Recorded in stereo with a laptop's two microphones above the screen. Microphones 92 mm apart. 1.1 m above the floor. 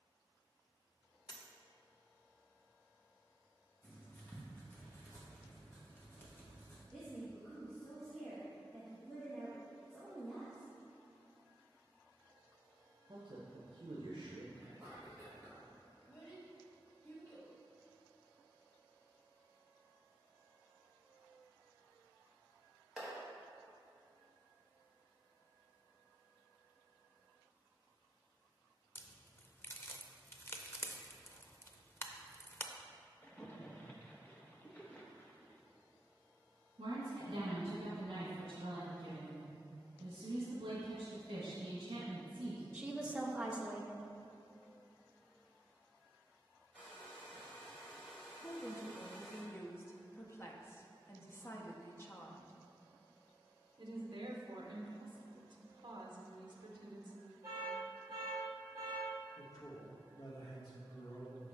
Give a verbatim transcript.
Disney Boo is so scared that he blurted out, "It's only us." Walter, he was your shirt. Ready? Here we go. Lawrence cut down and took out the knife which Bella had given him. And as soon as the blade touched the fish, the enchantment ceased. She was self-isolated. Portentable was amused, perplexed, and decidedly charmed. It is therefore impossible to pause in these pretenses. The poor, not a handsome girl.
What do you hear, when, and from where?
1.3 s a dropped coin: 45° left (ahead or behind), 0.9 m
3.8 s writing: 20° left (ahead or behind), 1.0 m
6.9 s a woman speaking: 5° left (ahead or behind), 1.1 m
13.1 s a man speaking: 60° right (ahead or behind), 0.9 m
14.6 s whispering: 20° right (ahead or behind), 1.3 m
16.0 s a child speaking: 35° left (ahead or behind), 2 m
23.0 s a clap: 5° right (ahead or behind), 1.3 m
28.9 s a crack: 25° left (ahead or behind), 0.5 m
33.2 s a splash: 20° left (ahead or behind), 0.5 m
36.8 s a woman speaking: 70° right (ahead or behind), 1.5 m
42.7 s a woman speaking: 10° right (ahead or behind), 0.6 m
46.7 s a hair dryer: 10° left (ahead or behind), 1.3 m
48.4 s a woman speaking: 25° left (ahead or behind), 0.6 m
53.8 s a woman speaking: 60° right (ahead or behind), 0.8 m
57.4 s an alarm: 35° right (ahead or behind), 1.9 m
59.4 s a man speaking: 45° left (ahead or behind), 1.0 m